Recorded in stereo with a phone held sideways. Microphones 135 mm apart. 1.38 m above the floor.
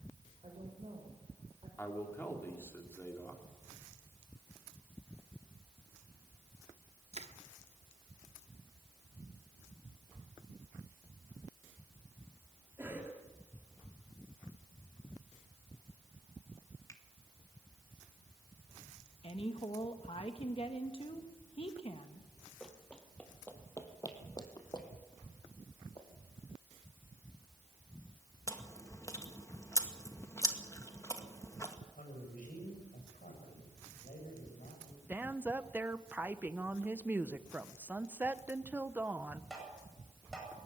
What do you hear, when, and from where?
0.4 s a woman speaking: 45° right (ahead or behind), 5.5 m; by 1.7 s 50° right (ahead or behind), 4.5 m
1.8 s a man speaking: 20° left (ahead or behind), 3.5 m
7.1 s crushing: 50° right (ahead or behind), 1.4 m
12.8 s a cough: 20° right (ahead or behind), 3 m
16.9 s a finger snap: 25° left (ahead or behind), 2.5 m
19.2 s a woman speaking: 45° left (ahead or behind), 1.4 m
22.6 s running footsteps: centre (ahead or behind), 2 m; by 26.1 s 45° left (ahead or behind), 3.5 m
28.5 s chewing: 20° left (ahead or behind), 2.0 m
31.9 s a man speaking: 90° left, 7.5 m
35.1 s a woman speaking: 15° right (ahead or behind), 0.8 m
39.5 s tapping: centre (ahead or behind), 9 m